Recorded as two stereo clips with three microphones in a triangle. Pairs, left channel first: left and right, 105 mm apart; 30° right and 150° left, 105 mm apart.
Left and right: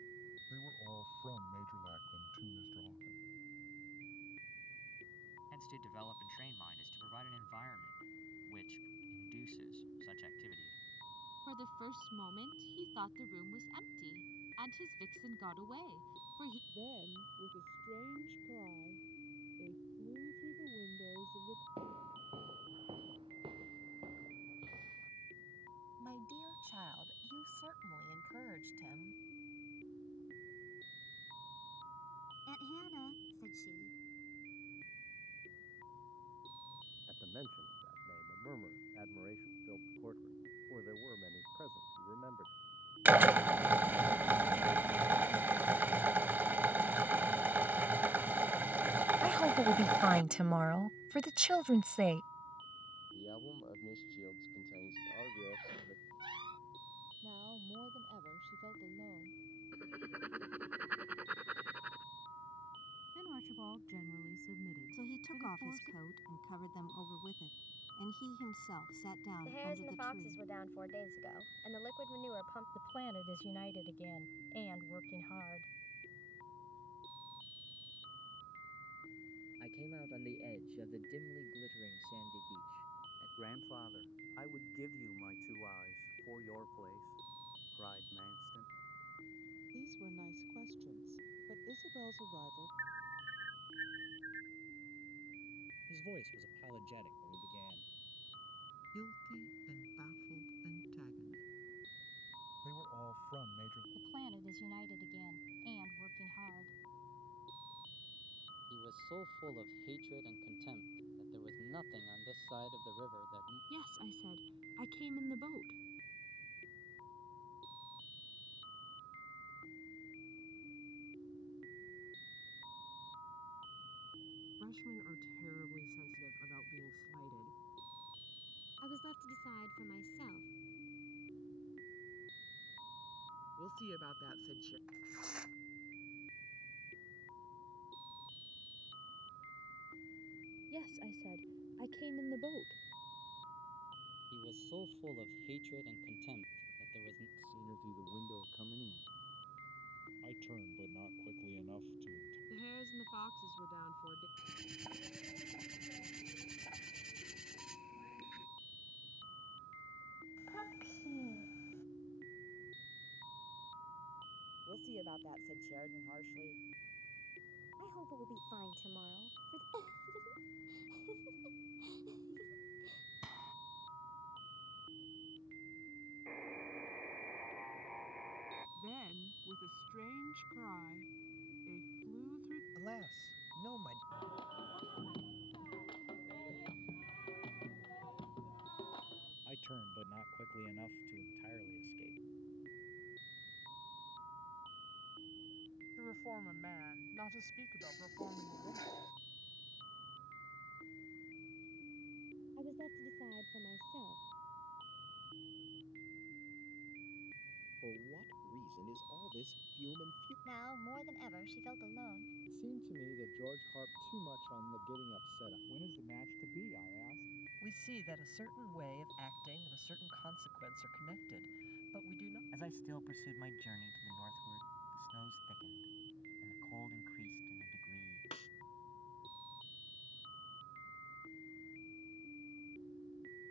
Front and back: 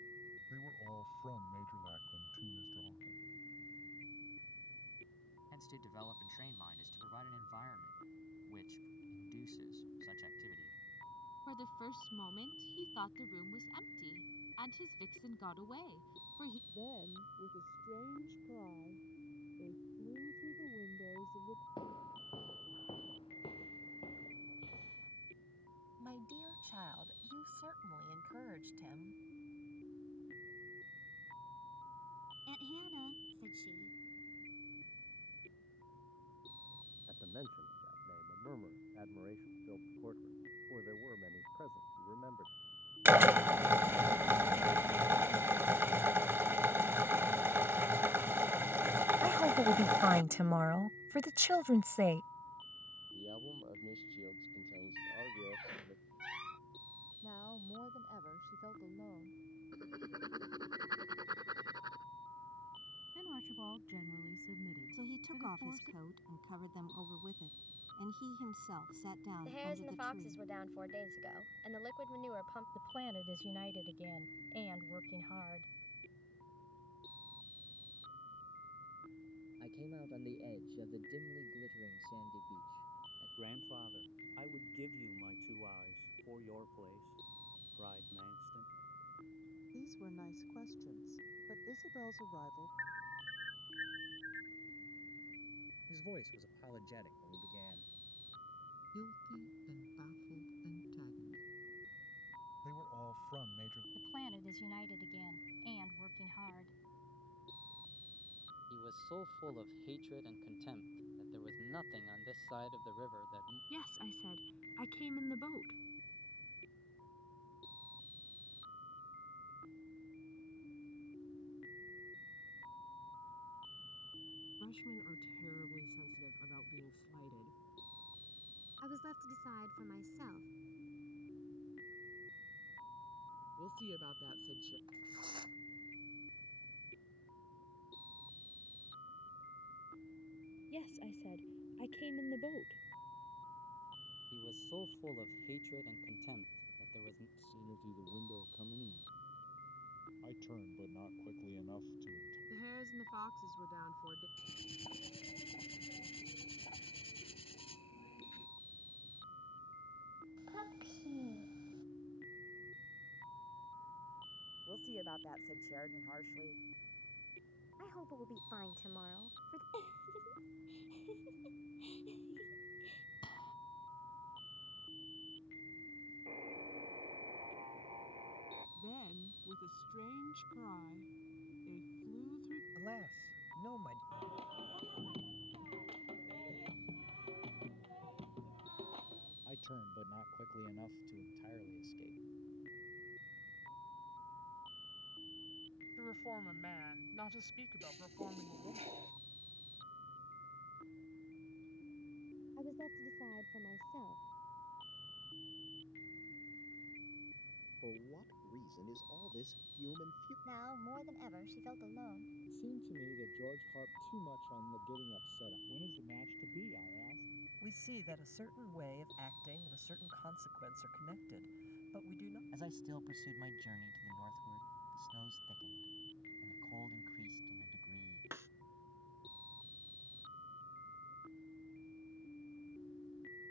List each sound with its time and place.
0.5 s a man speaking: 85° left; by 3.2 s 30° right
5.5 s a man speaking: 15° left
11.5 s a woman speaking: 60° right
16.7 s a woman speaking: 80° right
21.8 s footsteps: 70° right; by 25.1 s 45° right
26.0 s a woman speaking: 145° right
32.5 s a woman speaking: 145° left
37.1 s a man speaking: 155° right
43.0 s a drill: 150° right
49.2 s a woman speaking: 160° right
53.1 s a man speaking: 125° left
55.0 s a squeak: 130° right
57.2 s a woman speaking: 95° right
59.7 s writing: 160° right
63.1 s a woman speaking: 145° right
64.9 s a woman speaking: 120° left
69.5 s a woman speaking: 70° left
72.8 s a woman speaking: 115° left
79.6 s a man speaking: 170° right
83.4 s a man speaking: 150° left
89.7 s a woman speaking: 90° right
92.8 s an alarm: 145° right
95.9 s a man speaking: 80° right
98.9 s a woman speaking: 10° left
102.6 s a man speaking: 70° left
104.0 s a woman speaking: 115° right
108.7 s a man speaking: 125° right
113.7 s a woman speaking: 105° right
124.6 s a woman speaking: 50° right
128.8 s a woman speaking: 95° left
133.6 s a woman speaking: 175° left
134.9 s tearing paper: 170° right
140.7 s a woman speaking: 40° right
144.3 s a man speaking: 90° right
147.4 s a man speaking: 15° right
150.2 s a man speaking: 75° right
152.5 s a woman speaking: 105° left
154.4 s cutlery clinking: 5° right
160.4 s a child speaking: 145° left
164.7 s a woman speaking: 95° right
167.8 s a woman speaking: 110° right
169.7 s a giggle: 35° right
173.2 s a gunshot: 10° right
176.3 s a buzzer: straight behind
178.8 s a woman speaking: 15° right
182.8 s a man speaking: 170° right
184.1 s singing: 130° left
189.4 s a man speaking: 20° left
196.0 s a woman speaking: 120° right
197.8 s a toilet flushing: 140° left
202.6 s a woman speaking: 90° right
207.8 s a man speaking: 80° right
210.4 s a woman speaking: 175° left
212.5 s a man speaking: 10° right
215.7 s a man speaking: 155° left
217.6 s a man speaking: 160° right
222.5 s a man speaking: 155° left
228.3 s a snare drum: 85° left